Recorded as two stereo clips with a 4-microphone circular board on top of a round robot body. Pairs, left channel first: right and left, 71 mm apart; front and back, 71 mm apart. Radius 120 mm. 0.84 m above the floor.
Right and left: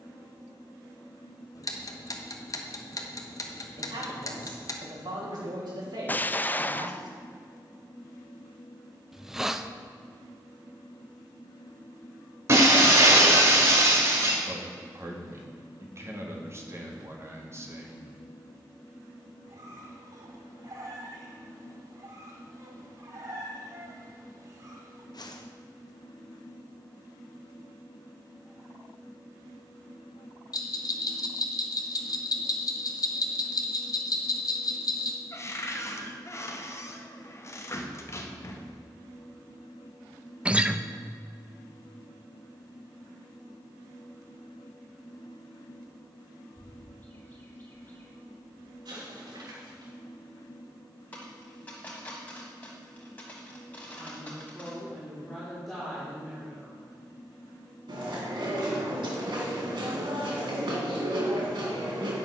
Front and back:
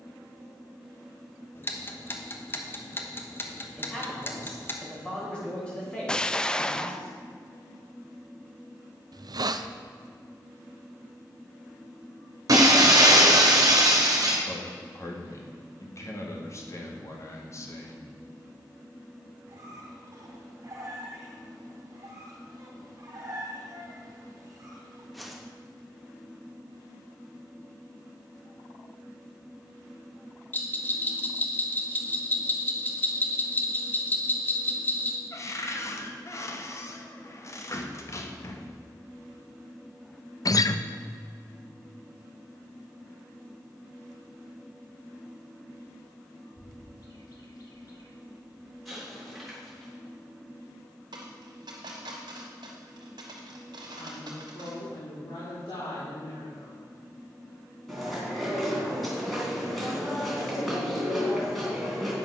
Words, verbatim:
It happened once that the father was going to the fair and asked his Uh, pardon me. You cannot understand what I am saying. I would rather die than marry her.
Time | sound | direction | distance
1.6 | ticking | 55° right | 1.2 m
3.8 | a man speaking | 80° left | 4 m
6.1 | an explosion | 65° right | 0.5 m
9.1 | a hiss | 175° left | 0.6 m
12.5 | breaking glass | 140° left | 1.8 m
14.5 | a man speaking | 45° left | 2 m
19.5 | a squeak | 135° left | 2 m
25.1 | a whoosh | 90° right | 1.2 m
30.5 | a bell | 60° right | 1.1 m
35.3 | a cupboard door | 40° right | 1.1 m
40.5 | a guitar | 20° left | 0.5 m
46.5 | a bird | 25° right | 2 m
48.9 | an explosion | 90° left | 3.5 m
51.1 | a dropped coin | 160° right | 1.1 m
54.0 | a woman speaking | straight ahead | 3.5 m
57.9 | chewing | 90° left | 2.5 m